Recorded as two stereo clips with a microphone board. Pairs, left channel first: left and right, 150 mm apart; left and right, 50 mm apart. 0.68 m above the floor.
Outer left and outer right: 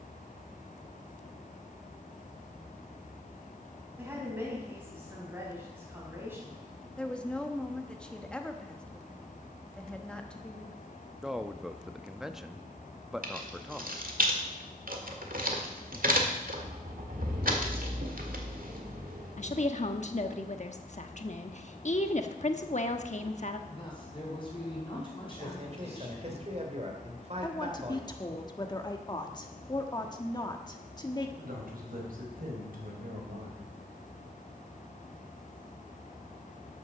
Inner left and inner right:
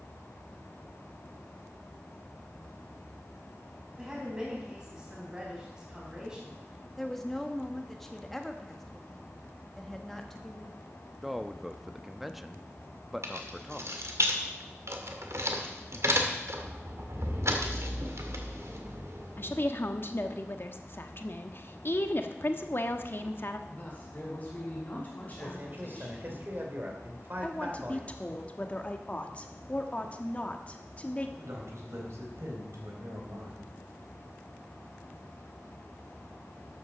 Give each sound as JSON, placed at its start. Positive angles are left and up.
{"t": 4.0, "sound": "a woman speaking", "side_deg": -15, "distance_m": 4.0}
{"t": 7.0, "sound": "a woman speaking", "side_deg": 5, "distance_m": 1.2}
{"t": 11.2, "sound": "a man speaking", "side_deg": -5, "distance_m": 0.7}
{"t": 13.2, "sound": "keys jangling", "side_deg": -70, "distance_m": 1.7}
{"t": 19.4, "sound": "a woman speaking", "side_deg": 50, "distance_m": 1.0}
{"t": 23.7, "sound": "a man speaking", "side_deg": 35, "distance_m": 5.5}
{"t": 25.4, "sound": "a man speaking", "side_deg": -45, "distance_m": 2.5}
{"t": 27.4, "sound": "a woman speaking", "side_deg": 25, "distance_m": 1.3}
{"t": 31.4, "sound": "a man speaking", "side_deg": -75, "distance_m": 4.0}